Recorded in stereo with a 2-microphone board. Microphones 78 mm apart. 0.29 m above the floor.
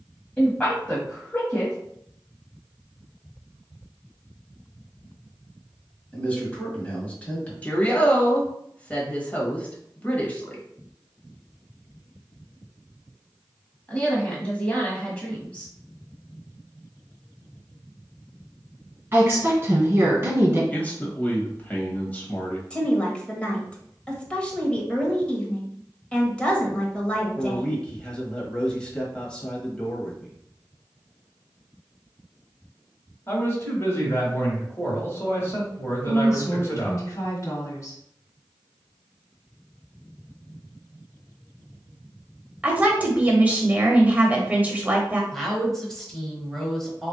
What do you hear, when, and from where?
0.4 s a woman speaking: 15° left (ahead or behind), 1.4 m
6.1 s a man speaking: 20° left (ahead or behind), 1.8 m
7.6 s a woman speaking: 20° left (ahead or behind), 1.2 m
13.9 s a woman speaking: 15° left (ahead or behind), 1.6 m
19.1 s a woman speaking: 30° right (ahead or behind), 2 m
20.7 s a man speaking: 20° left (ahead or behind), 1.1 m
22.7 s a woman speaking: 15° left (ahead or behind), 1.1 m
27.4 s a man speaking: 15° left (ahead or behind), 1.4 m
33.3 s a man speaking: 35° left (ahead or behind), 1.6 m
36.0 s a woman speaking: 40° left (ahead or behind), 1.9 m
42.6 s a woman speaking: 20° right (ahead or behind), 0.9 m
45.3 s a woman speaking: 5° left (ahead or behind), 1.2 m